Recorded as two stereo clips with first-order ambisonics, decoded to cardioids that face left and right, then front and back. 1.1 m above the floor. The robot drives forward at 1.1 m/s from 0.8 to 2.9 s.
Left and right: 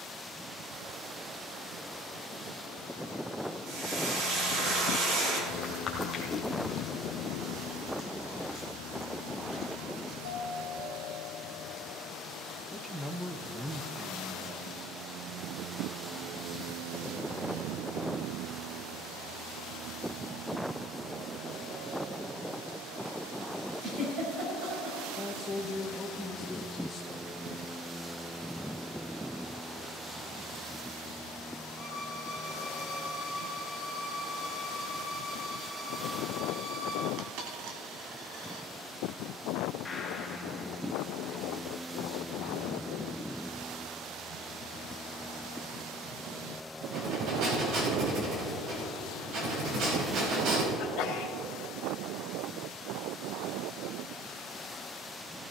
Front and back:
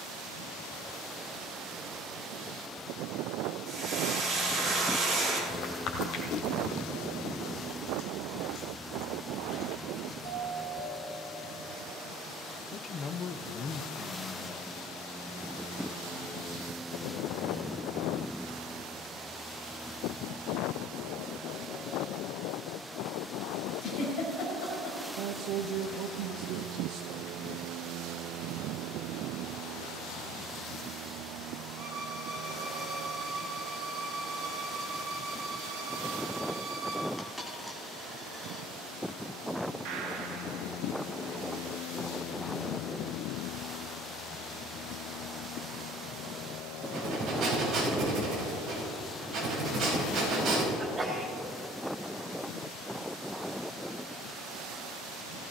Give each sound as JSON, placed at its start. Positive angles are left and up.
{"t": 3.7, "sound": "frying", "azimuth_deg": -115, "distance_m": 4.0}
{"t": 5.5, "sound": "footsteps", "azimuth_deg": 35, "distance_m": 1.5}
{"t": 10.2, "sound": "a doorbell", "azimuth_deg": -25, "distance_m": 5.0}
{"t": 12.7, "sound": "a man speaking", "azimuth_deg": -5, "distance_m": 0.6}
{"t": 23.8, "sound": "a giggle", "azimuth_deg": -45, "distance_m": 5.5}
{"t": 25.1, "sound": "a man speaking", "azimuth_deg": 170, "distance_m": 0.8}
{"t": 31.7, "sound": "a violin", "azimuth_deg": -145, "distance_m": 3.0}
{"t": 37.2, "sound": "a dropped coin", "azimuth_deg": -90, "distance_m": 1.7}
{"t": 39.9, "sound": "a gunshot", "azimuth_deg": 165, "distance_m": 1.9}
{"t": 46.8, "sound": "breathing", "azimuth_deg": -125, "distance_m": 5.0}
{"t": 50.8, "sound": "a sneeze", "azimuth_deg": 105, "distance_m": 2.5}